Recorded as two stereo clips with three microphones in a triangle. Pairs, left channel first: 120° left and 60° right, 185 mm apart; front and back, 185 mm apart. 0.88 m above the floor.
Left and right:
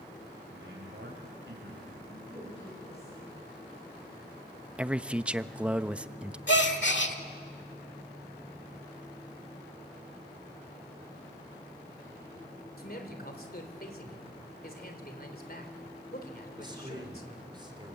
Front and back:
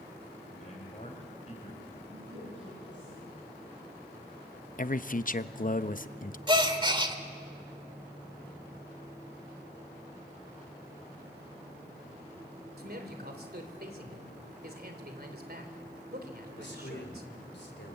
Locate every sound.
0.5 s a man speaking: 50° right, 6 m
2.1 s a woman speaking: 175° left, 9.5 m
4.8 s a man speaking: 25° left, 0.7 m
6.5 s a gasp: 115° left, 1.5 m
12.8 s a man speaking: 150° left, 3 m
16.6 s a man speaking: 5° left, 3.5 m